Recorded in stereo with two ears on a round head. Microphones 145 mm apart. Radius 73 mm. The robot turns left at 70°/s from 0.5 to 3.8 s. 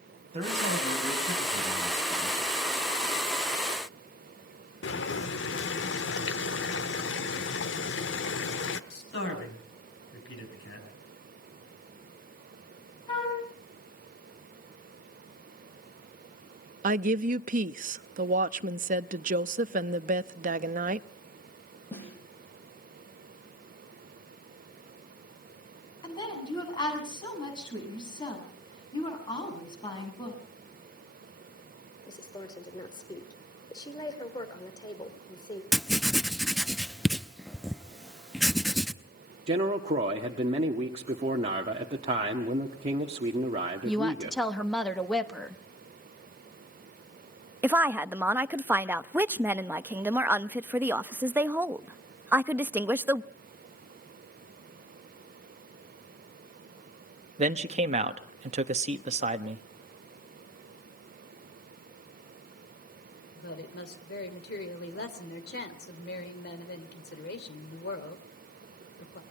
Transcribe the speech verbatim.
There is no deliberate criticism in this film. Starving, repeated the cat. I give you peace, the watchman said to Joseph and the Beth Dagonite. And then you have added so much to it yourself. You are always buying books. Missus Thornton did not speak, but she laid her work on the table and see. General Croy had been many weeks before Narva at the time when the King of Sweden arrived at You ought Riga. To tell her mother to whip her. If I had them on, I could find out which men in my kingdom are unfit for the offices they hold. I could distinguish the... Then she came out and took a seat beside me. But it must very materially lessen their chance of marrying men of any consideration in the world.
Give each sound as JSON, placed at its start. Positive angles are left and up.
{"t": 0.3, "sound": "a man speaking", "azimuth_deg": -35, "distance_m": 5.0}
{"t": 4.8, "sound": "boiling", "side_deg": 70, "distance_m": 1.1}
{"t": 8.9, "sound": "a man speaking", "side_deg": 75, "distance_m": 7.5}
{"t": 13.1, "sound": "a flute", "side_deg": 25, "distance_m": 8.5}
{"t": 16.8, "sound": "a woman speaking", "side_deg": -50, "distance_m": 0.6}
{"t": 21.9, "sound": "a snare drum", "side_deg": 10, "distance_m": 8.5}
{"t": 26.0, "sound": "a woman speaking", "side_deg": 25, "distance_m": 8.0}
{"t": 32.1, "sound": "a woman speaking", "side_deg": 25, "distance_m": 3.0}
{"t": 35.7, "sound": "writing", "side_deg": 0, "distance_m": 0.6}
{"t": 39.5, "sound": "a man speaking", "side_deg": -35, "distance_m": 1.6}
{"t": 43.9, "sound": "a woman speaking", "side_deg": 5, "distance_m": 1.2}
{"t": 47.6, "sound": "a woman speaking", "side_deg": -10, "distance_m": 0.5}
{"t": 57.4, "sound": "a man speaking", "side_deg": -40, "distance_m": 1.0}
{"t": 63.4, "sound": "a woman speaking", "side_deg": 65, "distance_m": 3.0}